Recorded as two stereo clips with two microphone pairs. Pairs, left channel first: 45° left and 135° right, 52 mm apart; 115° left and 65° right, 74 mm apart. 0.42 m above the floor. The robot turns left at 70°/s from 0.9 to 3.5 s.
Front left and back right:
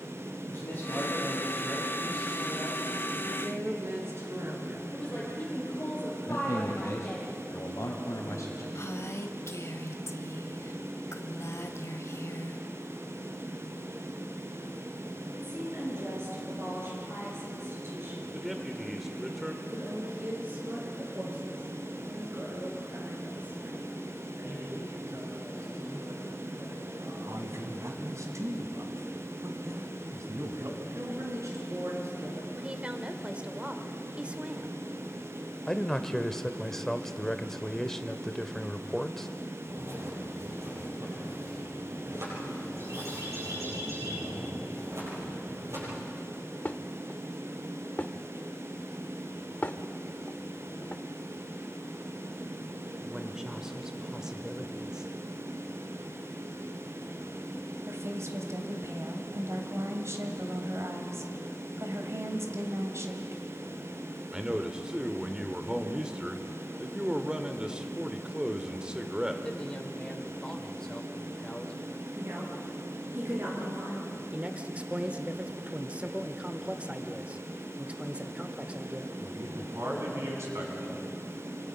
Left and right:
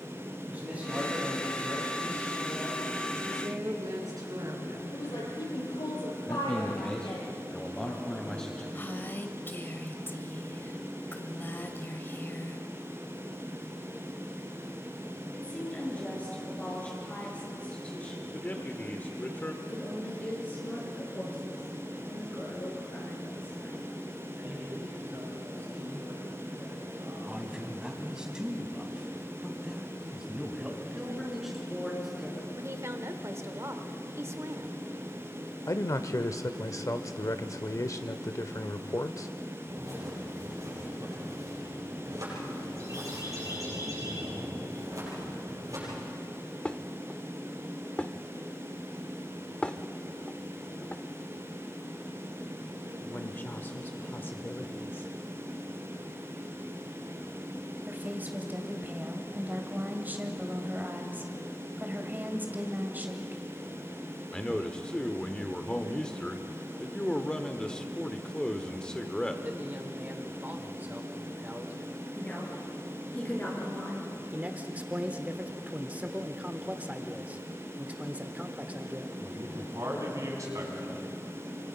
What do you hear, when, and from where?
0.5 s a man speaking: straight ahead, 10 m; by 2.8 s 135° right, 10 m
3.3 s a woman speaking: 85° right, 5 m; by 5.0 s 100° right, 5 m
4.9 s a woman speaking: 105° left, 9.5 m
6.3 s a man speaking: 45° left, 2.5 m
8.8 s a woman speaking: 55° left, 1.7 m
15.3 s a woman speaking: 175° right, 6 m
18.3 s a man speaking: 145° left, 1.4 m
19.6 s a woman speaking: 175° left, 6.5 m
24.4 s a man speaking: 120° right, 5.5 m
27.3 s a man speaking: 145° right, 2.5 m
30.8 s a woman speaking: 155° right, 5 m
32.5 s a woman speaking: 80° right, 1.3 m
35.7 s a man speaking: 125° left, 1.0 m
39.7 s a bird: 110° right, 9.5 m
46.6 s dishes clattering: 50° left, 0.7 m
53.0 s a woman speaking: 155° left, 1.0 m
57.9 s a woman speaking: 130° right, 2 m
64.3 s a man speaking: 175° left, 1.2 m
69.4 s a man speaking: 20° right, 1.4 m
72.2 s a woman speaking: straight behind, 6 m
74.3 s a man speaking: 110° right, 0.8 m
79.2 s a man speaking: 105° right, 4 m